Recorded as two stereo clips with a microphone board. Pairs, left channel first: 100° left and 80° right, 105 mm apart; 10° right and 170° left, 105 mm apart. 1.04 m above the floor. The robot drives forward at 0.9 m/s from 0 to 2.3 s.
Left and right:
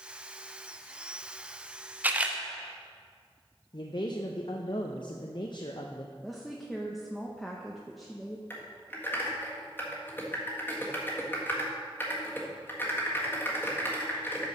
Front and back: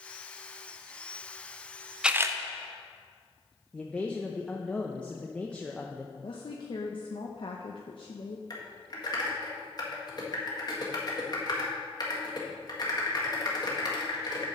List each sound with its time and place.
2.0 s a camera shutter: 115° right, 0.5 m; by 2.4 s 150° right, 0.6 m
3.7 s a man speaking: 65° left, 0.6 m
6.2 s a woman speaking: 10° left, 0.7 m
8.5 s typing on a keyboard: 30° left, 1.6 m